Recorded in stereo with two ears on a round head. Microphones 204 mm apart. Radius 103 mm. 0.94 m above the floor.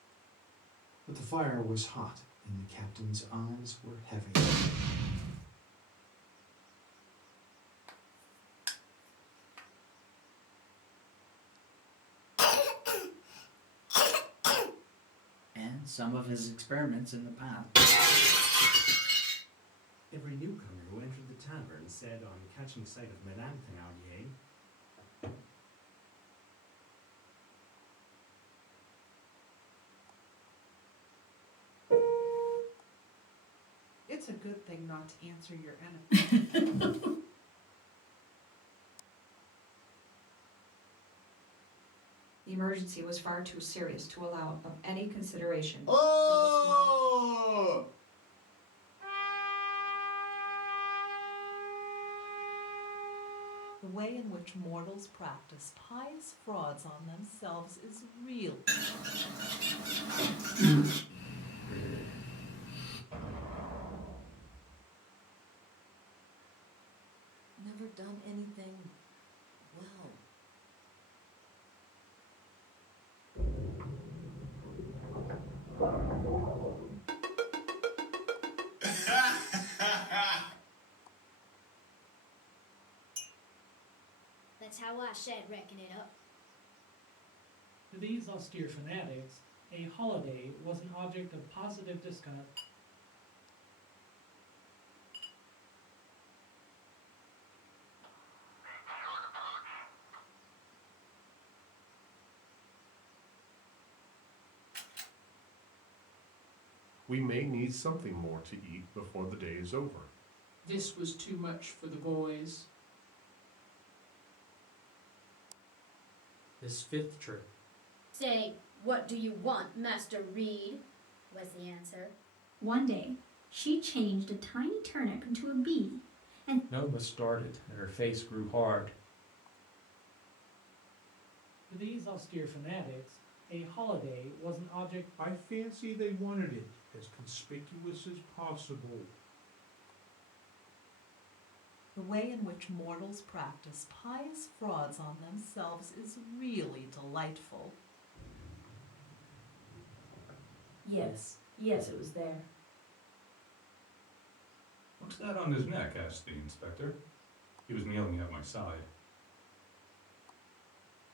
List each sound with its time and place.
1.1 s a man speaking: 20° right (ahead or behind), 1.8 m
4.3 s an explosion: 75° right (ahead or behind), 0.5 m
7.9 s a crack: 10° right (ahead or behind), 0.6 m
12.4 s a cough: 65° left (ahead or behind), 0.6 m
15.6 s a man speaking: 35° right (ahead or behind), 0.9 m
17.8 s breaking glass: 20° right (ahead or behind), 1.1 m
20.1 s a man speaking: 15° right (ahead or behind), 2.5 m
25.0 s a cupboard door: 5° right (ahead or behind), 2 m
31.9 s a piano: 55° right (ahead or behind), 1.5 m
34.1 s a woman speaking: 30° left (ahead or behind), 1.0 m
36.1 s a giggle: 35° left (ahead or behind), 1.2 m
42.5 s a woman speaking: 30° right (ahead or behind), 1.5 m
45.9 s a shout: 50° left (ahead or behind), 0.6 m
49.0 s a trumpet: 40° right (ahead or behind), 1.4 m
53.8 s a woman speaking: 25° left (ahead or behind), 0.6 m
58.7 s a bird: 45° right (ahead or behind), 1.6 m
61.1 s breathing: 50° left (ahead or behind), 0.6 m
63.1 s an explosion: 25° right (ahead or behind), 2.5 m
67.6 s a woman speaking: 45° right (ahead or behind), 0.8 m
73.3 s a splash: 45° right (ahead or behind), 2 m
77.1 s a ringtone: 60° right (ahead or behind), 0.8 m
78.8 s laughter: 45° right (ahead or behind), 2.5 m
83.2 s a clink: 60° right (ahead or behind), 1.9 m
84.6 s a woman speaking: 35° left (ahead or behind), 0.7 m
87.9 s a man speaking: 35° right (ahead or behind), 0.9 m
92.6 s a clink: 25° right (ahead or behind), 0.8 m
98.0 s a man speaking: 50° right (ahead or behind), 1.7 m
104.7 s a camera shutter: 40° right (ahead or behind), 2.5 m
107.1 s a man speaking: 30° right (ahead or behind), 0.6 m
110.6 s a woman speaking: 25° right (ahead or behind), 1.9 m
116.6 s a man speaking: 5° right (ahead or behind), 0.8 m
118.1 s a woman speaking: 50° right (ahead or behind), 1.0 m
122.6 s a woman speaking: 65° right (ahead or behind), 1.2 m
126.7 s a man speaking: 15° left (ahead or behind), 0.8 m
131.7 s a man speaking: 35° right (ahead or behind), 1.6 m
135.2 s a man speaking: 55° right (ahead or behind), 0.7 m
142.0 s a woman speaking: 40° left (ahead or behind), 0.5 m
148.2 s a splash: 40° left (ahead or behind), 0.8 m
150.8 s a woman speaking: 65° right (ahead or behind), 1.3 m
155.0 s a man speaking: 30° right (ahead or behind), 1.5 m